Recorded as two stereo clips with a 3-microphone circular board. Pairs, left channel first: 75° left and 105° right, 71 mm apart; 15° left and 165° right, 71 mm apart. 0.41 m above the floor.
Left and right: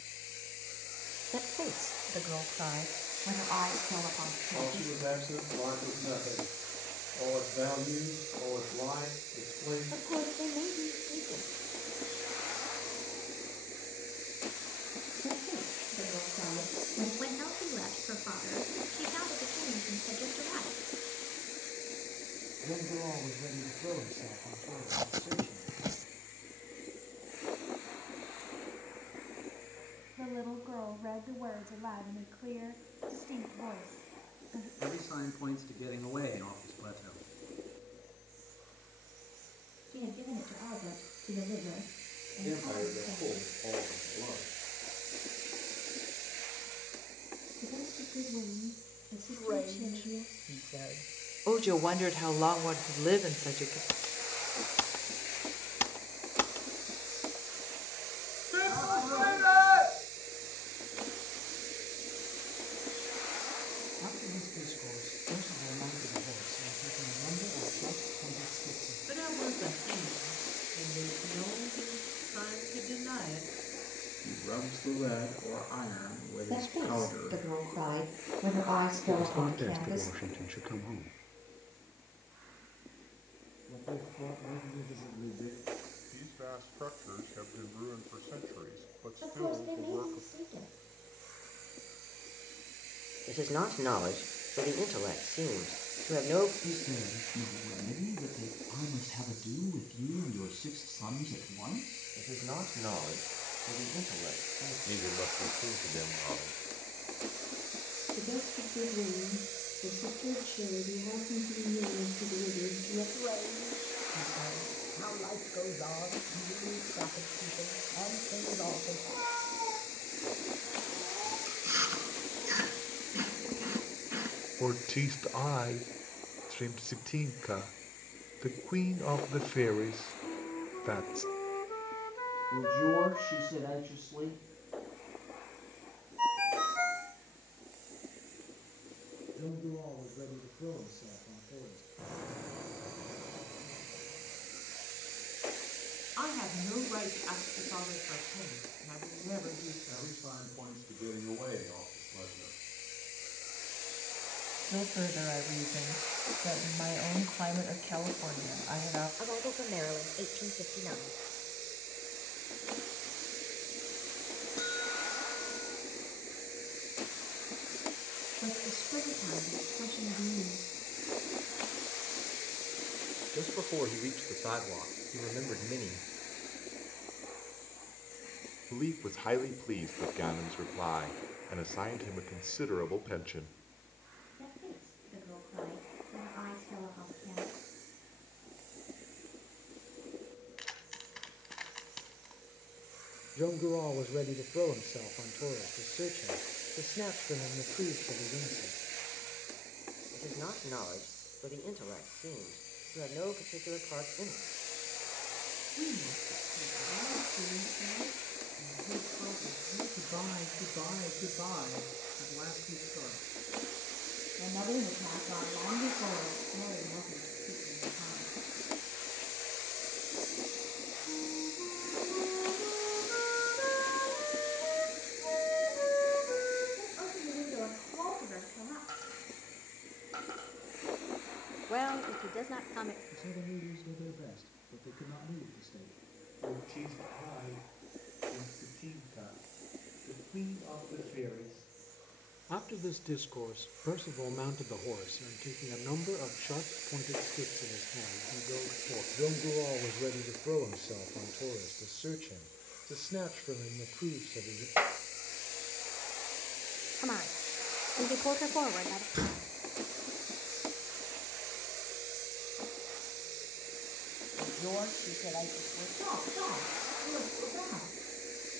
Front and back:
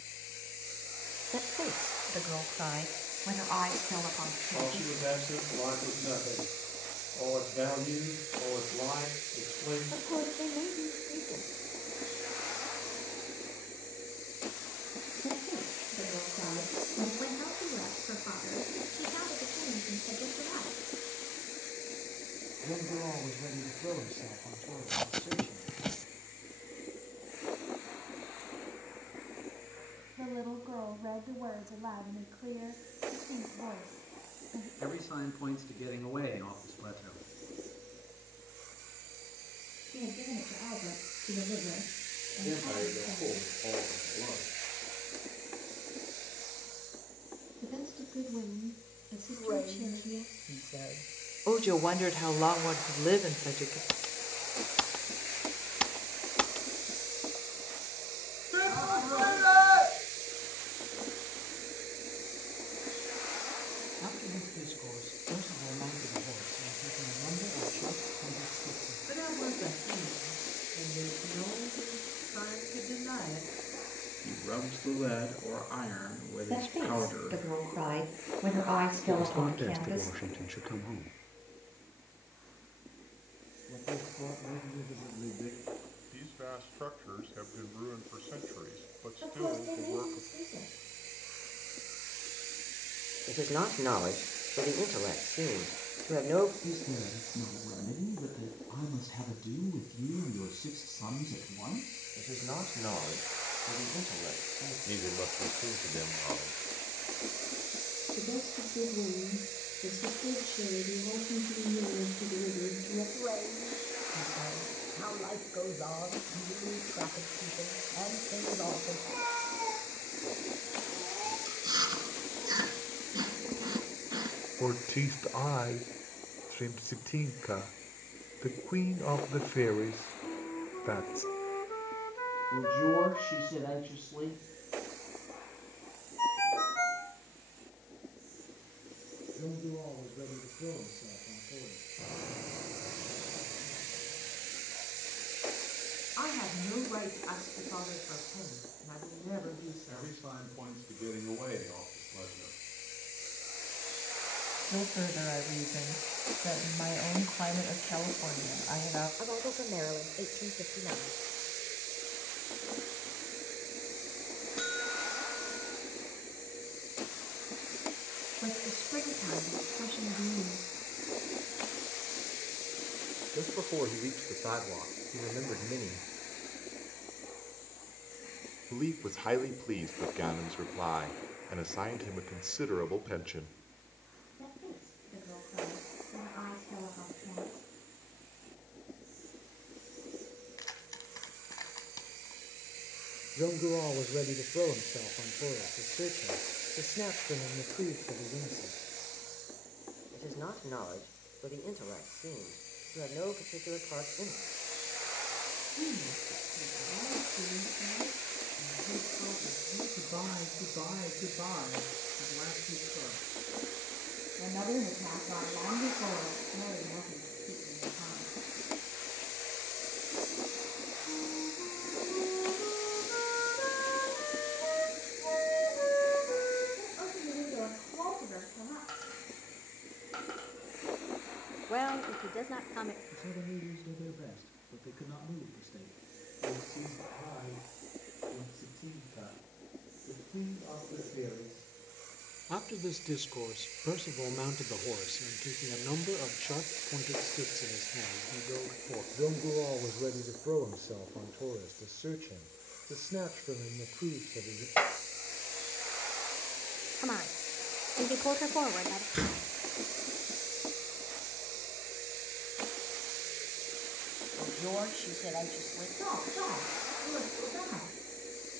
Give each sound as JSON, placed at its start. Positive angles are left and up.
{"t": 1.3, "sound": "a woman speaking", "azimuth_deg": -135, "distance_m": 1.1}
{"t": 4.5, "sound": "a man speaking", "azimuth_deg": -85, "distance_m": 10.0}
{"t": 9.9, "sound": "a woman speaking", "azimuth_deg": -35, "distance_m": 1.2}
{"t": 15.2, "sound": "a woman speaking", "azimuth_deg": 20, "distance_m": 7.0}
{"t": 17.2, "sound": "a woman speaking", "azimuth_deg": 0, "distance_m": 4.0}
{"t": 22.6, "sound": "a man speaking", "azimuth_deg": -55, "distance_m": 3.5}
{"t": 24.6, "sound": "tape being pulled", "azimuth_deg": -70, "distance_m": 0.5}
{"t": 30.2, "sound": "a woman speaking", "azimuth_deg": -155, "distance_m": 3.0}
{"t": 34.8, "sound": "a man speaking", "azimuth_deg": 45, "distance_m": 4.0}
{"t": 39.9, "sound": "a woman speaking", "azimuth_deg": -95, "distance_m": 9.0}
{"t": 42.4, "sound": "a man speaking", "azimuth_deg": -100, "distance_m": 8.0}
{"t": 47.6, "sound": "a woman speaking", "azimuth_deg": -90, "distance_m": 3.0}
{"t": 49.2, "sound": "a man speaking", "azimuth_deg": 5, "distance_m": 1.6}
{"t": 51.5, "sound": "a woman speaking", "azimuth_deg": -20, "distance_m": 1.0}
{"t": 53.9, "sound": "typing on a keyboard", "azimuth_deg": 75, "distance_m": 0.6}
{"t": 58.5, "sound": "a shout", "azimuth_deg": -145, "distance_m": 4.5}
{"t": 64.0, "sound": "a man speaking", "azimuth_deg": -105, "distance_m": 3.5}
{"t": 69.1, "sound": "a woman speaking", "azimuth_deg": -35, "distance_m": 6.0}
{"t": 74.2, "sound": "a man speaking", "azimuth_deg": 80, "distance_m": 4.5}
{"t": 76.5, "sound": "a woman speaking", "azimuth_deg": -100, "distance_m": 8.5}
{"t": 79.1, "sound": "a man speaking", "azimuth_deg": -75, "distance_m": 1.0}
{"t": 83.7, "sound": "a man speaking", "azimuth_deg": 80, "distance_m": 4.0}
{"t": 86.1, "sound": "a man speaking", "azimuth_deg": -100, "distance_m": 1.9}
{"t": 89.2, "sound": "a woman speaking", "azimuth_deg": -120, "distance_m": 6.5}
{"t": 93.3, "sound": "a man speaking", "azimuth_deg": -150, "distance_m": 1.4}
{"t": 96.6, "sound": "a woman speaking", "azimuth_deg": -5, "distance_m": 2.5}
{"t": 102.2, "sound": "a man speaking", "azimuth_deg": -55, "distance_m": 2.0}
{"t": 104.8, "sound": "a man speaking", "azimuth_deg": 50, "distance_m": 1.2}
{"t": 108.2, "sound": "a woman speaking", "azimuth_deg": 10, "distance_m": 9.0}
{"t": 113.1, "sound": "a man speaking", "azimuth_deg": 100, "distance_m": 2.5}
{"t": 119.0, "sound": "a cat meowing", "azimuth_deg": -105, "distance_m": 5.0}
{"t": 121.5, "sound": "chewing", "azimuth_deg": -150, "distance_m": 3.5}
{"t": 124.6, "sound": "a man speaking", "azimuth_deg": 5, "distance_m": 0.9}
{"t": 130.2, "sound": "a flute", "azimuth_deg": 50, "distance_m": 0.6}
{"t": 132.5, "sound": "a man speaking", "azimuth_deg": -55, "distance_m": 3.0}
{"t": 136.2, "sound": "a ringtone", "azimuth_deg": -35, "distance_m": 1.8}
{"t": 139.3, "sound": "a man speaking", "azimuth_deg": 40, "distance_m": 6.0}
{"t": 142.0, "sound": "an explosion", "azimuth_deg": -20, "distance_m": 9.5}
{"t": 146.2, "sound": "a woman speaking", "azimuth_deg": -25, "distance_m": 4.5}
{"t": 149.9, "sound": "a man speaking", "azimuth_deg": -100, "distance_m": 7.0}
{"t": 154.7, "sound": "a woman speaking", "azimuth_deg": -45, "distance_m": 1.9}
{"t": 159.2, "sound": "a woman speaking", "azimuth_deg": 180, "distance_m": 1.2}
{"t": 164.6, "sound": "a buzzer", "azimuth_deg": 95, "distance_m": 3.5}
{"t": 168.4, "sound": "a woman speaking", "azimuth_deg": 80, "distance_m": 3.5}
{"t": 173.3, "sound": "a man speaking", "azimuth_deg": -170, "distance_m": 1.2}
{"t": 178.7, "sound": "a man speaking", "azimuth_deg": 130, "distance_m": 1.1}
{"t": 184.4, "sound": "a woman speaking", "azimuth_deg": -45, "distance_m": 8.0}
{"t": 190.6, "sound": "keys jangling", "azimuth_deg": -10, "distance_m": 2.0}
{"t": 193.4, "sound": "a man speaking", "azimuth_deg": 25, "distance_m": 1.0}
{"t": 200.1, "sound": "a man speaking", "azimuth_deg": 20, "distance_m": 1.3}
{"t": 205.8, "sound": "a woman speaking", "azimuth_deg": -20, "distance_m": 4.0}
{"t": 210.0, "sound": "a man speaking", "azimuth_deg": -140, "distance_m": 4.0}
{"t": 214.4, "sound": "a woman speaking", "azimuth_deg": -125, "distance_m": 8.0}
{"t": 221.1, "sound": "a flute", "azimuth_deg": -15, "distance_m": 9.5}
{"t": 226.8, "sound": "a woman speaking", "azimuth_deg": -5, "distance_m": 7.0}
{"t": 228.9, "sound": "a dropped coin", "azimuth_deg": -75, "distance_m": 8.5}
{"t": 231.7, "sound": "a woman speaking", "azimuth_deg": 25, "distance_m": 0.7}
{"t": 233.1, "sound": "a man speaking", "azimuth_deg": 65, "distance_m": 5.5}
{"t": 236.4, "sound": "a man speaking", "azimuth_deg": -10, "distance_m": 9.5}
{"t": 242.5, "sound": "a man speaking", "azimuth_deg": 100, "distance_m": 1.0}
{"t": 249.1, "sound": "a man speaking", "azimuth_deg": 180, "distance_m": 1.2}
{"t": 254.8, "sound": "a clap", "azimuth_deg": -50, "distance_m": 1.7}
{"t": 257.0, "sound": "a woman speaking", "azimuth_deg": 50, "distance_m": 0.8}
{"t": 259.1, "sound": "a door slam", "azimuth_deg": -85, "distance_m": 3.5}
{"t": 264.4, "sound": "a man speaking", "azimuth_deg": 105, "distance_m": 3.0}
{"t": 266.0, "sound": "a woman speaking", "azimuth_deg": -75, "distance_m": 7.5}